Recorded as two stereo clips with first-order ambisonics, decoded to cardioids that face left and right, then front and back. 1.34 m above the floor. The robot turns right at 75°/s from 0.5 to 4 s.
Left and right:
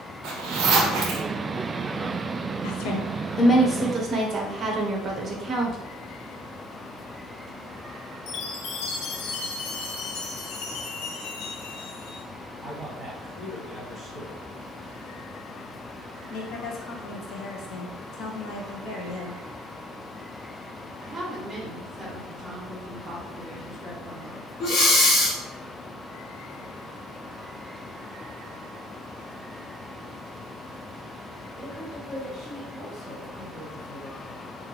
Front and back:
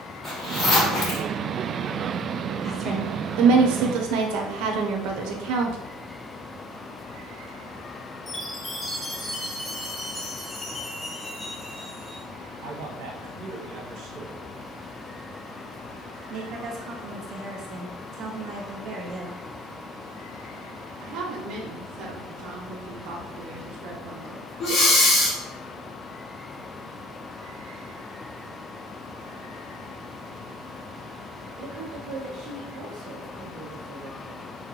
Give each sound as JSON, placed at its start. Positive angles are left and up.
{"t": 0.2, "sound": "a zipper", "azimuth_deg": -90, "distance_m": 1.7}
{"t": 2.6, "sound": "a woman speaking", "azimuth_deg": 100, "distance_m": 0.8}
{"t": 8.3, "sound": "a chime", "azimuth_deg": 80, "distance_m": 0.8}
{"t": 12.6, "sound": "a man speaking", "azimuth_deg": -175, "distance_m": 1.9}
{"t": 16.3, "sound": "a woman speaking", "azimuth_deg": 130, "distance_m": 1.1}
{"t": 21.0, "sound": "a woman speaking", "azimuth_deg": -165, "distance_m": 1.7}
{"t": 24.6, "sound": "breathing", "azimuth_deg": 40, "distance_m": 1.6}
{"t": 31.6, "sound": "a woman speaking", "azimuth_deg": 155, "distance_m": 1.6}